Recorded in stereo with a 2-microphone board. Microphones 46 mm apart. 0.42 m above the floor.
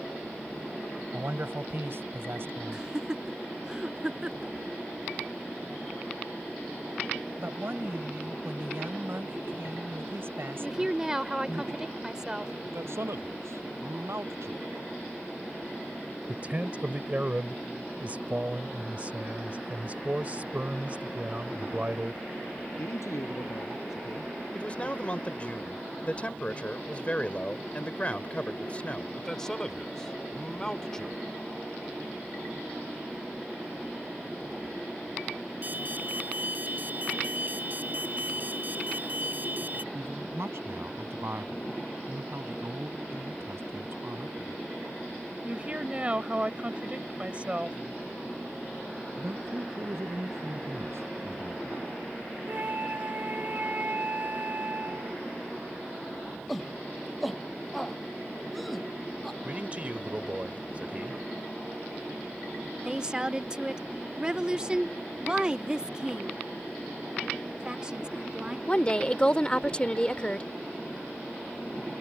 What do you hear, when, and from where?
1.1 s a man speaking: 55° right (ahead or behind)
2.7 s laughter: 15° right (ahead or behind)
7.4 s a woman speaking: 60° right (ahead or behind)
10.6 s a woman speaking: 15° right (ahead or behind)
12.7 s a man speaking: 65° right (ahead or behind)
16.3 s a man speaking: 35° right (ahead or behind)
22.8 s a man speaking: 80° left
24.5 s a man speaking: 30° left (ahead or behind)
29.2 s a man speaking: 15° left (ahead or behind)
35.6 s an alarm: 40° right (ahead or behind)
39.9 s a man speaking: 65° right (ahead or behind)
45.4 s a woman speaking: 25° right (ahead or behind)
49.2 s a man speaking: 65° right (ahead or behind)
52.5 s a flute: 45° right (ahead or behind)
56.5 s a shout: centre (ahead or behind)
59.4 s a man speaking: 30° right (ahead or behind)
62.8 s a woman speaking: 20° right (ahead or behind)
68.7 s a woman speaking: 25° left (ahead or behind)